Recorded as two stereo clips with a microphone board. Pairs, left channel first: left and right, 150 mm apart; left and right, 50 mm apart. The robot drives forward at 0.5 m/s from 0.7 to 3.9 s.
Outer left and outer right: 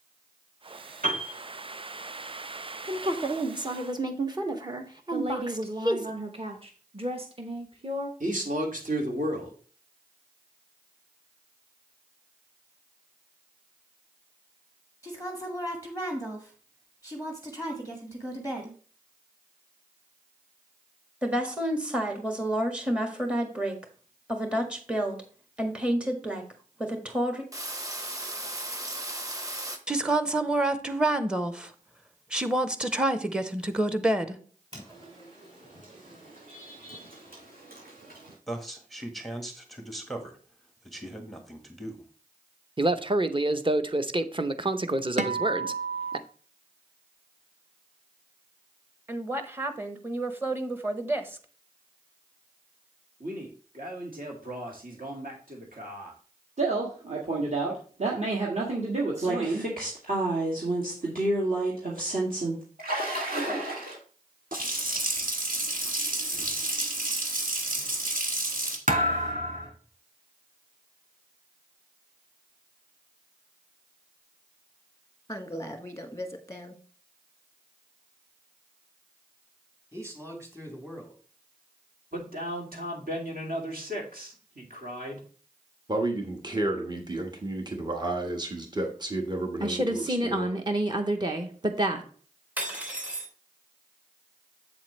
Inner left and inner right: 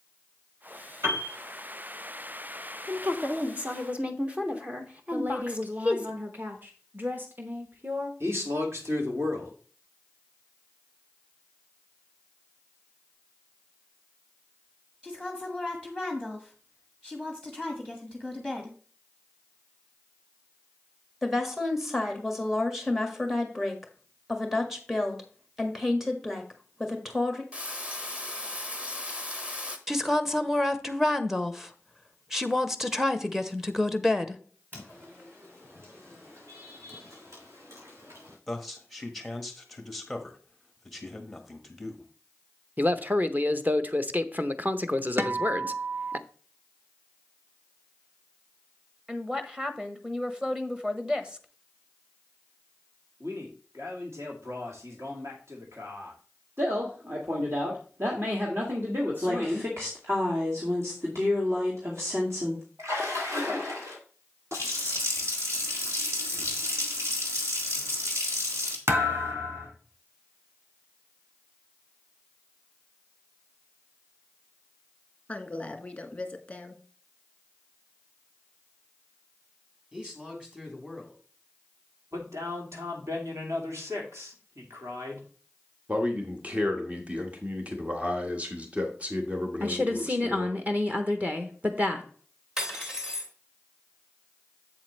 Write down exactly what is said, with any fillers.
When Kathleen saw he was making fun of her and the lady was lying his... on her couch, dressed in a pure... He slogs through the world. She's gone somewhere after Randolph. She wants to try to get him to go to bed. The vessel inside was a large hermaphrodite brig of a Dutch build and painted black with a tawdry... She's gone somewhere after Randolph. She wants to try to get him to go to bed. Thus she chanced to discover that she had nothing to do. He left hurriedly as though to escape from the consequences of his words. And what happened when you were floating before the disc? Winnie, go and tell Price he's gone back to the car. Still, I pointed out, that may have nothing to do with swimming. Like fixed eyes whence the dear light of sense and... I'm glad we don't visit them. He slogs through the world. Put down Tom Benyon another six, he cried. Bobby didn't care to meet the uncommunicative eyes whose depths he had never been able to I should have seen it on any other day, but that.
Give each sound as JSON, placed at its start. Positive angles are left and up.
{"t": 1.0, "sound": "a piano", "side_deg": -60, "distance_m": 6.0}
{"t": 2.9, "sound": "a woman speaking", "side_deg": -35, "distance_m": 1.1}
{"t": 5.1, "sound": "a woman speaking", "side_deg": -40, "distance_m": 1.1}
{"t": 8.2, "sound": "a man speaking", "side_deg": -60, "distance_m": 2.5}
{"t": 15.0, "sound": "a woman speaking", "side_deg": -15, "distance_m": 1.7}
{"t": 21.2, "sound": "a woman speaking", "side_deg": -5, "distance_m": 1.7}
{"t": 27.5, "sound": "frying", "side_deg": -20, "distance_m": 1.2}
{"t": 29.9, "sound": "a woman speaking", "side_deg": -5, "distance_m": 0.7}
{"t": 34.7, "sound": "footsteps", "side_deg": -40, "distance_m": 5.0}
{"t": 38.5, "sound": "a man speaking", "side_deg": 0, "distance_m": 1.5}
{"t": 42.8, "sound": "a man speaking", "side_deg": -35, "distance_m": 0.7}
{"t": 45.2, "sound": "a guitar", "side_deg": -55, "distance_m": 0.9}
{"t": 49.1, "sound": "a woman speaking", "side_deg": -15, "distance_m": 1.1}
{"t": 53.2, "sound": "a man speaking", "side_deg": -70, "distance_m": 2.0}
{"t": 56.6, "sound": "a man speaking", "side_deg": -50, "distance_m": 1.6}
{"t": 59.2, "sound": "a woman speaking", "side_deg": -70, "distance_m": 2.5}
{"t": 62.8, "sound": "a splash", "side_deg": -85, "distance_m": 2.5}
{"t": 64.5, "sound": "a running tap", "side_deg": -70, "distance_m": 1.6}
{"t": 68.9, "sound": "a thud", "side_deg": -60, "distance_m": 4.0}
{"t": 75.3, "sound": "a woman speaking", "side_deg": 20, "distance_m": 1.5}
{"t": 79.9, "sound": "a man speaking", "side_deg": -20, "distance_m": 3.0}
{"t": 82.1, "sound": "a man speaking", "side_deg": -75, "distance_m": 2.5}
{"t": 85.9, "sound": "a man speaking", "side_deg": -30, "distance_m": 1.3}
{"t": 89.6, "sound": "a woman speaking", "side_deg": -30, "distance_m": 0.7}
{"t": 92.6, "sound": "cutlery clinking", "side_deg": -10, "distance_m": 2.5}